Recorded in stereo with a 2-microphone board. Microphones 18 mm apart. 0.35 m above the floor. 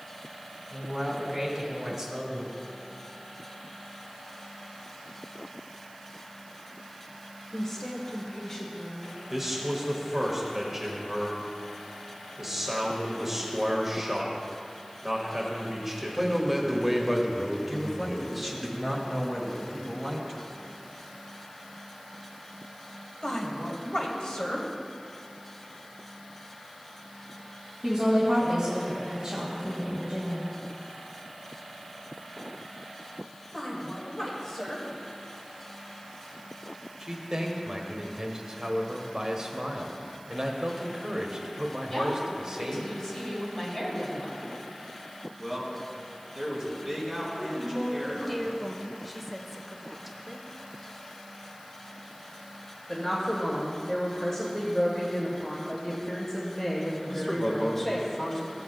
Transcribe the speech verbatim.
And while the painting went slowly, he stared impatiently. This was the first that Jim heard. The sound of the squire's shot, not having reached him. Plato led the way by the road to the flames. She did not know whether the people liked her. By your right, sir. He was only partly sober and shot leaving Virginia. By your right, sir. She thanked my good intentions, however, by a smile, and I felt encouraged to put my horse yeah. to the same. Did you see me with my hair down? Well, there was a big outlandish hair. Dear woman, she said sycophantically. But not for long. There were presently broken uniform, but the appearance of May with a very firm face.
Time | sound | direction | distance
0.7 | a man speaking | 15° left (ahead or behind) | 2.5 m
7.5 | a woman speaking | 25° left (ahead or behind) | 0.9 m
9.3 | a man speaking | 20° right (ahead or behind) | 1.3 m
16.1 | a man speaking | 10° right (ahead or behind) | 1.1 m
17.7 | a man speaking | 25° left (ahead or behind) | 1.4 m
23.2 | a woman speaking | 50° left (ahead or behind) | 1.5 m
27.8 | a woman speaking | 15° right (ahead or behind) | 1.7 m
33.5 | a woman speaking | 25° left (ahead or behind) | 1.4 m
37.0 | a man speaking | 40° right (ahead or behind) | 1.1 m
41.9 | a woman speaking | 30° left (ahead or behind) | 3 m
45.4 | a man speaking | 5° left (ahead or behind) | 3.5 m
47.4 | a woman speaking | 5° right (ahead or behind) | 0.9 m
52.9 | a woman speaking | 30° left (ahead or behind) | 1.4 m
57.1 | a man speaking | 20° left (ahead or behind) | 1.3 m